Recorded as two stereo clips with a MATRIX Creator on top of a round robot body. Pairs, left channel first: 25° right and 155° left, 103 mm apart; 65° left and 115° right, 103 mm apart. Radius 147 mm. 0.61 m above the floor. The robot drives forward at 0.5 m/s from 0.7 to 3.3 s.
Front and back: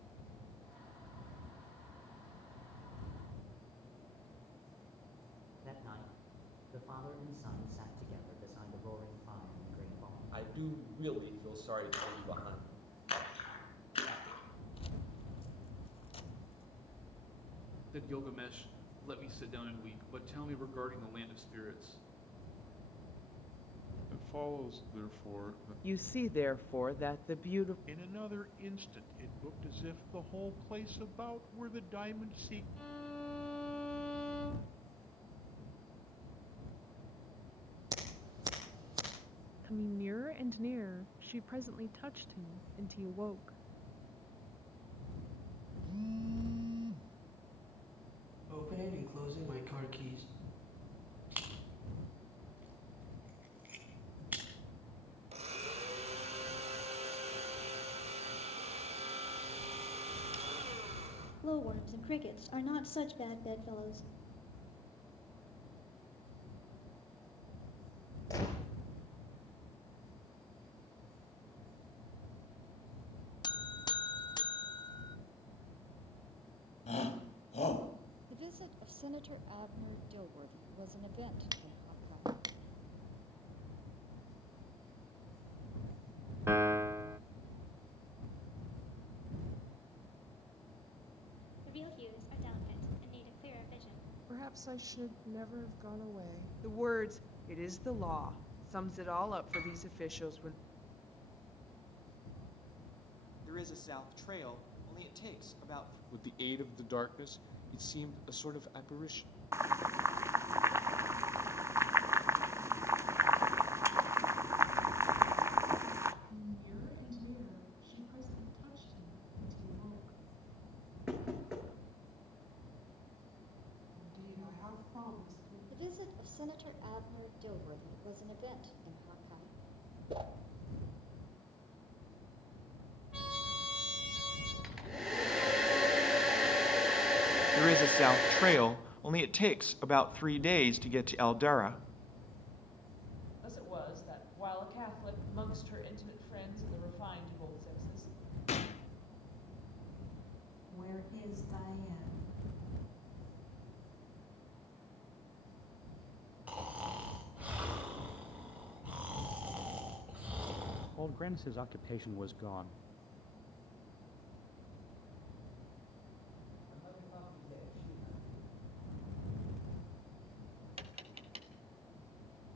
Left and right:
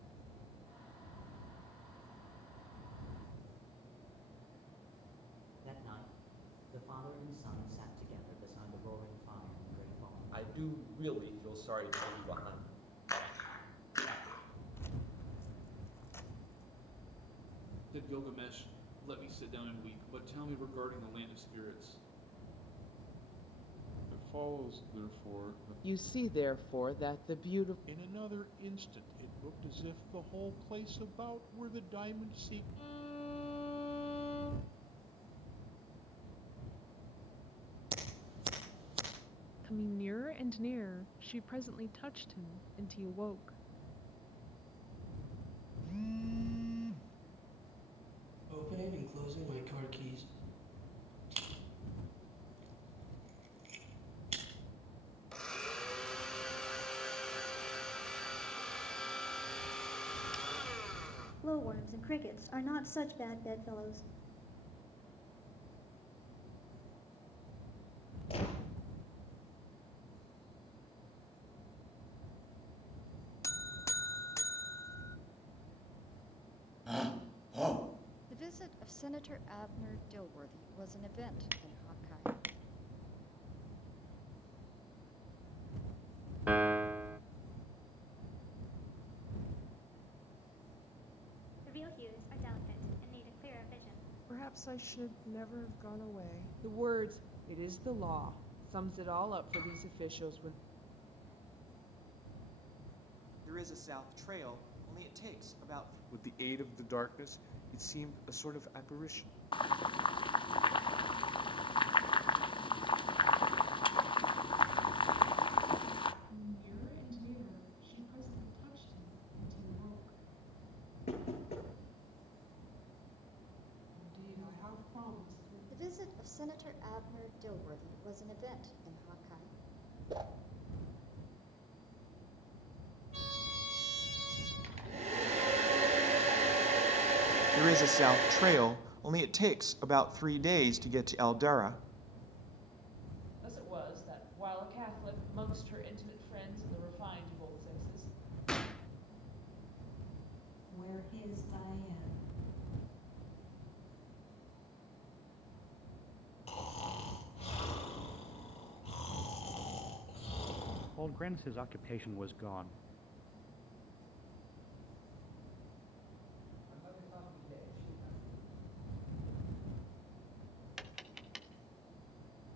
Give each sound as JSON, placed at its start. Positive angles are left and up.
{"t": 5.6, "sound": "a man speaking", "azimuth_deg": -135, "distance_m": 3.5}
{"t": 10.3, "sound": "a man speaking", "azimuth_deg": -160, "distance_m": 3.5}
{"t": 11.9, "sound": "a splash", "azimuth_deg": 10, "distance_m": 6.0}
{"t": 14.7, "sound": "keys jangling", "azimuth_deg": 0, "distance_m": 1.5}
{"t": 17.9, "sound": "a man speaking", "azimuth_deg": -125, "distance_m": 2.5}
{"t": 24.1, "sound": "a man speaking", "azimuth_deg": -120, "distance_m": 1.8}
{"t": 25.8, "sound": "a woman speaking", "azimuth_deg": 45, "distance_m": 0.7}
{"t": 27.9, "sound": "a man speaking", "azimuth_deg": -130, "distance_m": 1.0}
{"t": 32.8, "sound": "a violin", "azimuth_deg": 60, "distance_m": 2.5}
{"t": 37.9, "sound": "scissors", "azimuth_deg": -150, "distance_m": 6.0}
{"t": 39.6, "sound": "a woman speaking", "azimuth_deg": 125, "distance_m": 0.6}
{"t": 45.8, "sound": "a phone buzzing", "azimuth_deg": 150, "distance_m": 1.4}
{"t": 48.5, "sound": "keys jangling", "azimuth_deg": -130, "distance_m": 4.5}
{"t": 55.3, "sound": "a blender", "azimuth_deg": 150, "distance_m": 4.5}
{"t": 61.4, "sound": "a woman speaking", "azimuth_deg": 0, "distance_m": 2.0}
{"t": 68.3, "sound": "a gunshot", "azimuth_deg": 35, "distance_m": 4.5}
{"t": 73.4, "sound": "a buzzer", "azimuth_deg": 10, "distance_m": 0.8}
{"t": 76.9, "sound": "a shout", "azimuth_deg": -25, "distance_m": 4.0}
{"t": 78.3, "sound": "a woman speaking", "azimuth_deg": 150, "distance_m": 1.0}
{"t": 81.5, "sound": "tapping", "azimuth_deg": -175, "distance_m": 0.7}
{"t": 86.5, "sound": "a piano", "azimuth_deg": -170, "distance_m": 0.7}
{"t": 91.7, "sound": "a woman speaking", "azimuth_deg": 0, "distance_m": 3.0}
{"t": 94.3, "sound": "a woman speaking", "azimuth_deg": 120, "distance_m": 1.3}
{"t": 96.6, "sound": "a woman speaking", "azimuth_deg": -115, "distance_m": 1.0}
{"t": 99.5, "sound": "a piano", "azimuth_deg": 80, "distance_m": 10.0}
{"t": 103.5, "sound": "a man speaking", "azimuth_deg": -65, "distance_m": 2.0}
{"t": 106.1, "sound": "a man speaking", "azimuth_deg": 10, "distance_m": 1.1}
{"t": 109.5, "sound": "boiling", "azimuth_deg": 95, "distance_m": 1.1}
{"t": 116.2, "sound": "a woman speaking", "azimuth_deg": -150, "distance_m": 9.0}
{"t": 121.1, "sound": "knocking", "azimuth_deg": 75, "distance_m": 9.5}
{"t": 123.9, "sound": "a woman speaking", "azimuth_deg": -145, "distance_m": 6.0}
{"t": 125.7, "sound": "a woman speaking", "azimuth_deg": -165, "distance_m": 3.0}
{"t": 130.1, "sound": "a whoosh", "azimuth_deg": -160, "distance_m": 1.5}
{"t": 133.1, "sound": "a trumpet", "azimuth_deg": -120, "distance_m": 9.0}
{"t": 134.6, "sound": "a hair dryer", "azimuth_deg": -115, "distance_m": 4.0}
{"t": 137.6, "sound": "a man speaking", "azimuth_deg": -90, "distance_m": 1.0}
{"t": 143.4, "sound": "a woman speaking", "azimuth_deg": -70, "distance_m": 4.0}
{"t": 148.5, "sound": "a gunshot", "azimuth_deg": -15, "distance_m": 0.5}
{"t": 150.7, "sound": "a woman speaking", "azimuth_deg": 35, "distance_m": 7.5}
{"t": 156.5, "sound": "snoring", "azimuth_deg": 80, "distance_m": 4.5}
{"t": 161.0, "sound": "a man speaking", "azimuth_deg": 0, "distance_m": 0.7}
{"t": 166.7, "sound": "a man speaking", "azimuth_deg": -60, "distance_m": 6.0}
{"t": 170.8, "sound": "tapping", "azimuth_deg": 160, "distance_m": 2.0}